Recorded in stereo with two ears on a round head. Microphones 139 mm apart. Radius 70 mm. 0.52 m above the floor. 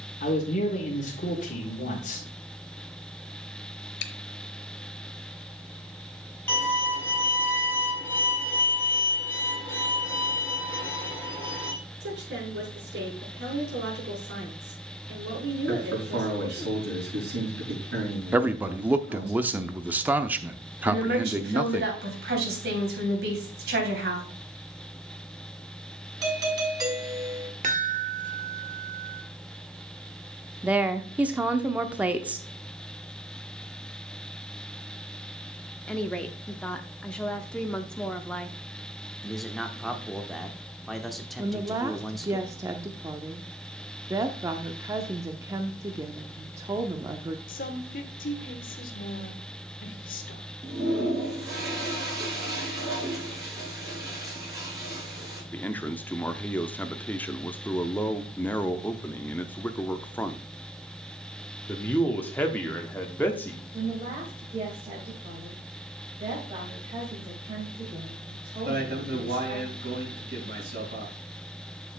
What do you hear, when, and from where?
0.2 s a man speaking: 50° left (ahead or behind), 1.8 m
4.0 s chewing: 70° left (ahead or behind), 0.9 m
6.5 s a violin: 15° left (ahead or behind), 2.5 m
12.0 s a woman speaking: 85° right, 5.5 m
15.7 s a man speaking: 80° right, 5.5 m
18.3 s a man speaking: 10° right (ahead or behind), 0.7 m
20.9 s a woman speaking: 75° right (ahead or behind), 3.5 m
26.2 s a doorbell: 20° right (ahead or behind), 4 m
27.6 s a chime: 50° right (ahead or behind), 1.7 m
30.6 s a woman speaking: 10° right (ahead or behind), 0.8 m
35.9 s a woman speaking: 5° left (ahead or behind), 0.7 m
39.2 s a man speaking: centre (ahead or behind), 1.1 m
41.4 s a woman speaking: 20° right (ahead or behind), 0.7 m
47.5 s a woman speaking: 60° left (ahead or behind), 1.5 m
50.6 s a toilet flushing: 25° right (ahead or behind), 4 m
55.5 s a man speaking: 10° left (ahead or behind), 0.7 m
61.7 s a man speaking: 10° left (ahead or behind), 1.2 m
63.7 s a woman speaking: 35° right (ahead or behind), 2.5 m
68.6 s a man speaking: 60° right (ahead or behind), 4 m